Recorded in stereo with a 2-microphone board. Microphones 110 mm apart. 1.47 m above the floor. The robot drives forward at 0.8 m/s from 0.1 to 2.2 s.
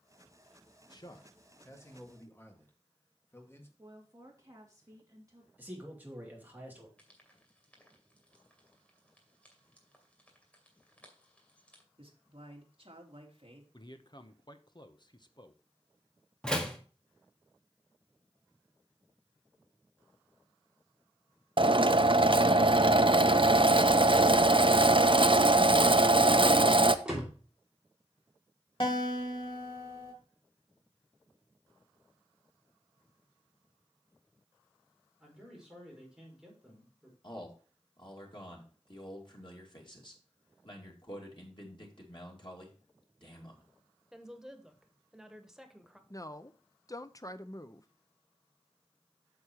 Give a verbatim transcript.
Shark, passing over the island. Fill in. Boil four calves' feet until. See gold jewelry of highest order. His blind, childlike faith. When he had come quite close, he spoke. I'm very sorry they can't get them. All, all are gone, the old familiar faces. Lanyard quoted in vindictive melancholy, "Damn 'em." Denzel did look, and uttered a second cry. No, don't try to move.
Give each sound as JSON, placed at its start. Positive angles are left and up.
{"t": 0.9, "sound": "a man speaking", "side_deg": 40, "distance_m": 1.1}
{"t": 3.8, "sound": "a woman speaking", "side_deg": -30, "distance_m": 3.0}
{"t": 5.6, "sound": "a man speaking", "side_deg": -20, "distance_m": 2.5}
{"t": 7.0, "sound": "frying", "side_deg": 10, "distance_m": 2.0}
{"t": 12.0, "sound": "a man speaking", "side_deg": -55, "distance_m": 2.0}
{"t": 13.7, "sound": "a man speaking", "side_deg": 40, "distance_m": 0.9}
{"t": 16.4, "sound": "a door slam", "side_deg": 5, "distance_m": 1.4}
{"t": 21.6, "sound": "a drill", "side_deg": -50, "distance_m": 0.5}
{"t": 27.1, "sound": "a door slam", "side_deg": -10, "distance_m": 3.0}
{"t": 28.8, "sound": "a guitar", "side_deg": 50, "distance_m": 2.0}
{"t": 35.2, "sound": "a man speaking", "side_deg": -5, "distance_m": 5.0}
{"t": 37.2, "sound": "a man speaking", "side_deg": 45, "distance_m": 2.5}
{"t": 44.1, "sound": "a woman speaking", "side_deg": -5, "distance_m": 1.1}
{"t": 46.1, "sound": "a woman speaking", "side_deg": 35, "distance_m": 0.5}